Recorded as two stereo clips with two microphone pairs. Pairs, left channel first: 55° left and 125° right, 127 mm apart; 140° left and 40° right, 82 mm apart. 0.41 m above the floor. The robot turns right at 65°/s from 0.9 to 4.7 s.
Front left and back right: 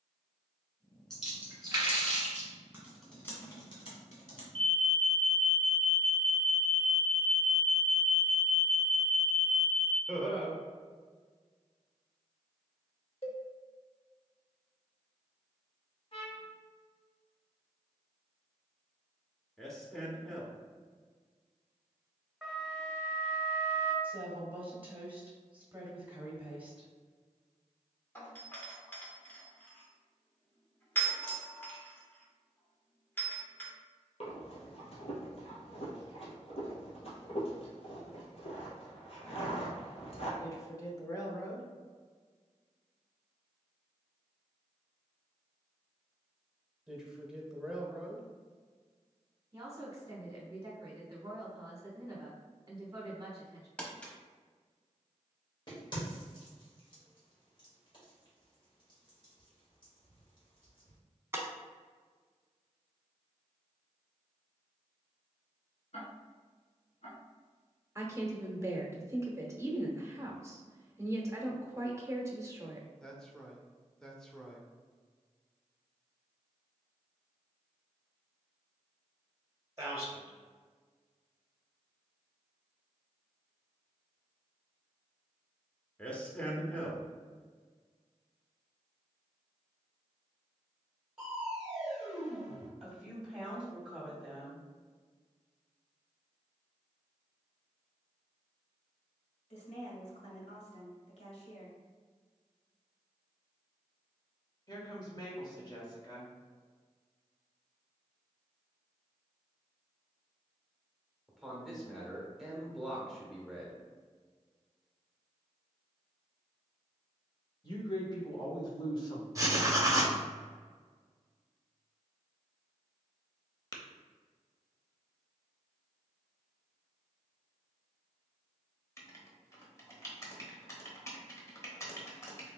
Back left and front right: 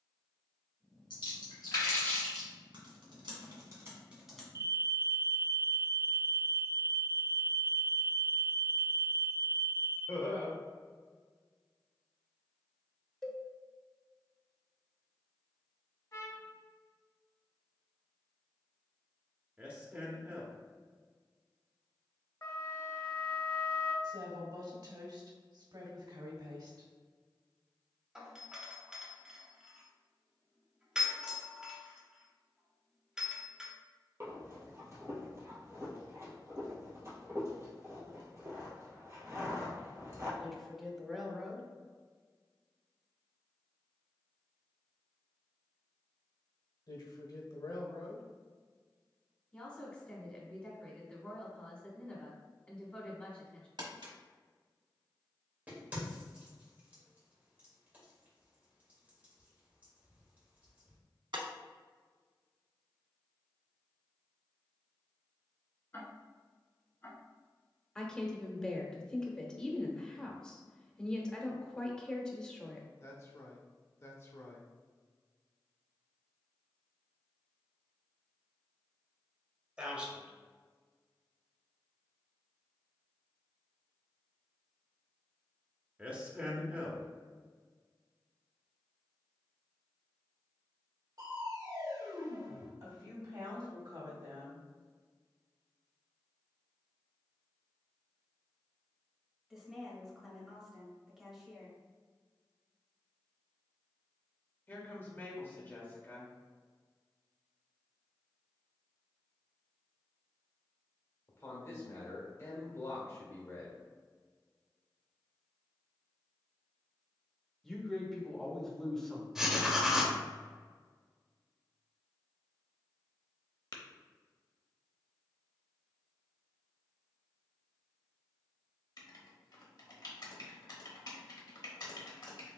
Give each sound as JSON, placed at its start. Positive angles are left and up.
{"t": 1.1, "sound": "a splash", "azimuth_deg": 140, "distance_m": 1.9}
{"t": 2.7, "sound": "typing on a keyboard", "azimuth_deg": -55, "distance_m": 1.5}
{"t": 4.5, "sound": "an alarm", "azimuth_deg": 125, "distance_m": 0.7}
{"t": 10.1, "sound": "laughter", "azimuth_deg": 140, "distance_m": 1.3}
{"t": 13.2, "sound": "a cowbell", "azimuth_deg": 55, "distance_m": 0.8}
{"t": 16.1, "sound": "a trumpet", "azimuth_deg": 90, "distance_m": 0.8}
{"t": 19.6, "sound": "a man speaking", "azimuth_deg": -25, "distance_m": 0.8}
{"t": 22.4, "sound": "a flute", "azimuth_deg": 150, "distance_m": 1.6}
{"t": 24.0, "sound": "a woman speaking", "azimuth_deg": -50, "distance_m": 1.9}
{"t": 28.1, "sound": "a doorbell", "azimuth_deg": 20, "distance_m": 1.2}
{"t": 34.2, "sound": "breathing", "azimuth_deg": 15, "distance_m": 1.8}
{"t": 40.4, "sound": "a man speaking", "azimuth_deg": 40, "distance_m": 1.0}
{"t": 46.9, "sound": "a man speaking", "azimuth_deg": 150, "distance_m": 1.2}
{"t": 49.5, "sound": "a woman speaking", "azimuth_deg": -155, "distance_m": 1.1}
{"t": 53.8, "sound": "crumpling", "azimuth_deg": -25, "distance_m": 1.0}
{"t": 55.7, "sound": "a crack", "azimuth_deg": 20, "distance_m": 2.0}
{"t": 61.3, "sound": "breaking glass", "azimuth_deg": -55, "distance_m": 0.8}
{"t": 65.9, "sound": "ticking", "azimuth_deg": 80, "distance_m": 1.4}
{"t": 68.0, "sound": "a woman speaking", "azimuth_deg": -155, "distance_m": 0.8}
{"t": 73.0, "sound": "a man speaking", "azimuth_deg": 135, "distance_m": 0.8}
{"t": 79.8, "sound": "a man speaking", "azimuth_deg": -90, "distance_m": 1.0}
{"t": 86.0, "sound": "a man speaking", "azimuth_deg": -5, "distance_m": 1.0}
{"t": 91.2, "sound": "crushing", "azimuth_deg": -40, "distance_m": 2.0}
{"t": 92.8, "sound": "a woman speaking", "azimuth_deg": -45, "distance_m": 1.8}
{"t": 99.5, "sound": "a woman speaking", "azimuth_deg": 40, "distance_m": 1.6}
{"t": 104.7, "sound": "a woman speaking", "azimuth_deg": 85, "distance_m": 1.5}
{"t": 111.3, "sound": "a man speaking", "azimuth_deg": 145, "distance_m": 1.2}
{"t": 117.6, "sound": "a man speaking", "azimuth_deg": 55, "distance_m": 1.0}
{"t": 119.3, "sound": "writing", "azimuth_deg": -110, "distance_m": 0.8}
{"t": 123.7, "sound": "tapping", "azimuth_deg": 110, "distance_m": 0.7}
{"t": 129.0, "sound": "writing", "azimuth_deg": 115, "distance_m": 1.1}